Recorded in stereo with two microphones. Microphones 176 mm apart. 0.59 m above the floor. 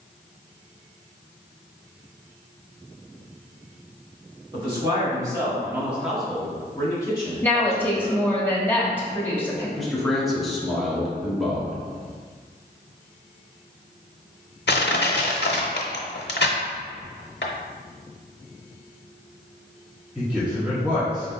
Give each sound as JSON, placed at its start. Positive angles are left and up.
{"t": 4.5, "sound": "a man speaking", "side_deg": -30, "distance_m": 1.8}
{"t": 7.4, "sound": "a woman speaking", "side_deg": 10, "distance_m": 1.0}
{"t": 9.8, "sound": "a man speaking", "side_deg": 0, "distance_m": 1.2}
{"t": 14.7, "sound": "crushing", "side_deg": 80, "distance_m": 0.7}
{"t": 20.1, "sound": "a man speaking", "side_deg": -5, "distance_m": 1.5}